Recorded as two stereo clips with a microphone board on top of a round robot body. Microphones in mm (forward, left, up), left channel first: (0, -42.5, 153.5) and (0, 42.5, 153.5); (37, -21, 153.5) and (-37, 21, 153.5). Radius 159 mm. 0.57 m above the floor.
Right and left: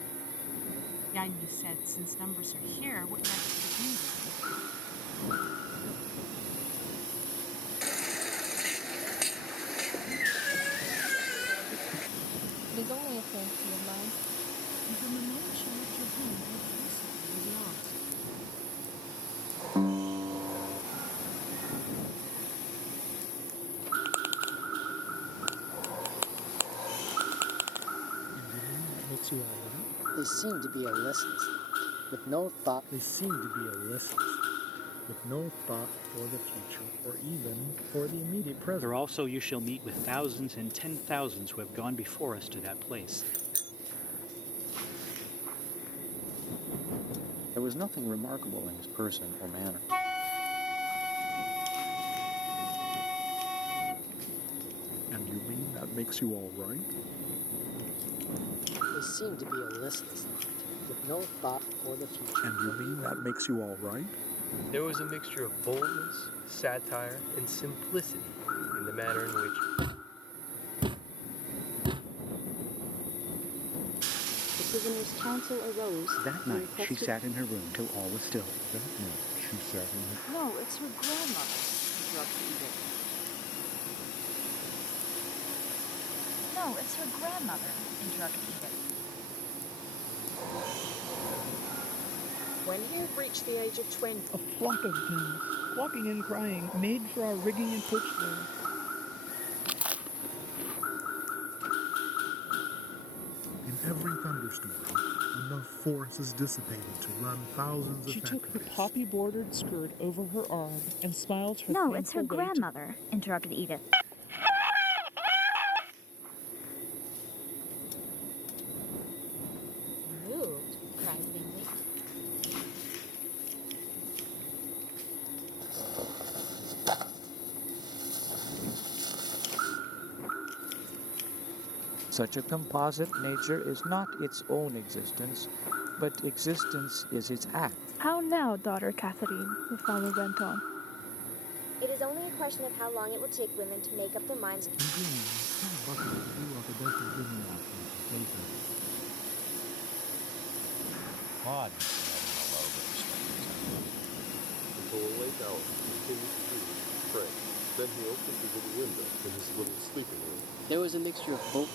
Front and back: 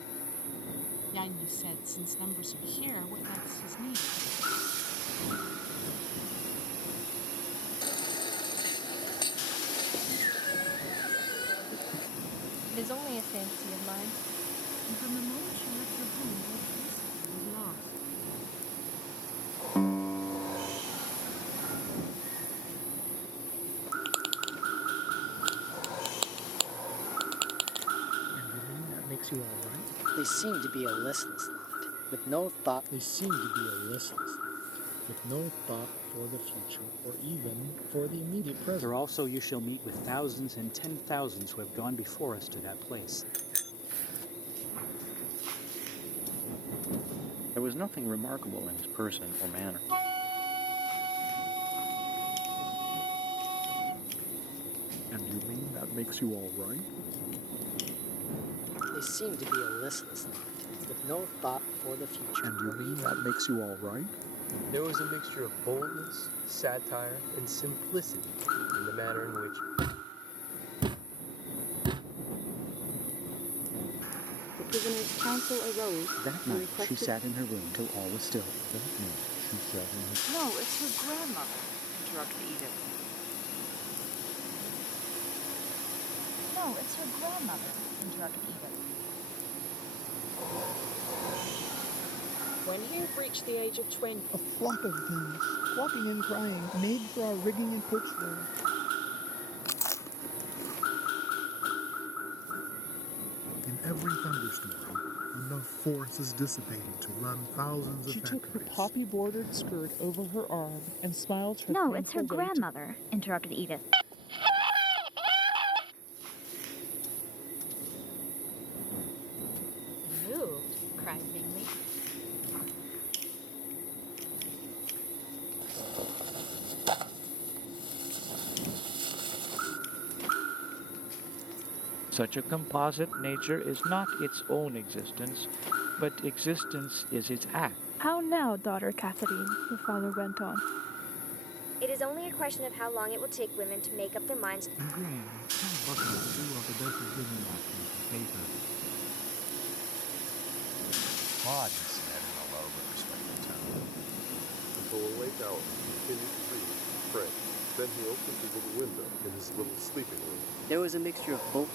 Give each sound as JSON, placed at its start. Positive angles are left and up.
{"t": 1.1, "sound": "a woman speaking", "azimuth_deg": -20}
{"t": 7.8, "sound": "a baby crying", "azimuth_deg": 5}
{"t": 12.7, "sound": "a woman speaking", "azimuth_deg": 60}
{"t": 14.9, "sound": "a woman speaking", "azimuth_deg": -95}
{"t": 19.8, "sound": "a piano", "azimuth_deg": 45}
{"t": 24.1, "sound": "tapping", "azimuth_deg": 155}
{"t": 28.4, "sound": "a man speaking", "azimuth_deg": -105}
{"t": 30.2, "sound": "a man speaking", "azimuth_deg": 65}
{"t": 32.9, "sound": "a man speaking", "azimuth_deg": 155}
{"t": 38.8, "sound": "a man speaking", "azimuth_deg": 15}
{"t": 43.3, "sound": "a bicycle bell", "azimuth_deg": 55}
{"t": 47.5, "sound": "a man speaking", "azimuth_deg": 85}
{"t": 49.9, "sound": "a flute", "azimuth_deg": 175}
{"t": 55.1, "sound": "a man speaking", "azimuth_deg": -160}
{"t": 58.9, "sound": "a man speaking", "azimuth_deg": -115}
{"t": 62.4, "sound": "a man speaking", "azimuth_deg": 140}
{"t": 64.7, "sound": "a man speaking", "azimuth_deg": -165}
{"t": 69.8, "sound": "a thud", "azimuth_deg": 120}
{"t": 74.6, "sound": "a woman speaking", "azimuth_deg": 85}
{"t": 76.2, "sound": "a man speaking", "azimuth_deg": 160}
{"t": 78.6, "sound": "a man speaking", "azimuth_deg": 5}
{"t": 80.3, "sound": "a woman speaking", "azimuth_deg": -115}
{"t": 86.5, "sound": "a woman speaking", "azimuth_deg": -170}
{"t": 92.7, "sound": "a man speaking", "azimuth_deg": -45}
{"t": 94.3, "sound": "a man speaking", "azimuth_deg": 20}
{"t": 99.7, "sound": "chewing", "azimuth_deg": 20}
{"t": 103.7, "sound": "a man speaking", "azimuth_deg": 30}
{"t": 108.1, "sound": "a woman speaking", "azimuth_deg": -70}
{"t": 111.7, "sound": "a woman speaking", "azimuth_deg": -75}
{"t": 113.9, "sound": "a scream", "azimuth_deg": 155}
{"t": 120.0, "sound": "a woman speaking", "azimuth_deg": 70}
{"t": 125.6, "sound": "tearing paper", "azimuth_deg": 130}
{"t": 132.1, "sound": "a man speaking", "azimuth_deg": 85}
{"t": 138.0, "sound": "a woman speaking", "azimuth_deg": -65}
{"t": 141.8, "sound": "a woman speaking", "azimuth_deg": 55}
{"t": 144.8, "sound": "a man speaking", "azimuth_deg": 70}
{"t": 151.4, "sound": "a man speaking", "azimuth_deg": 105}
{"t": 154.8, "sound": "a man speaking", "azimuth_deg": 105}
{"t": 160.7, "sound": "a man speaking", "azimuth_deg": 95}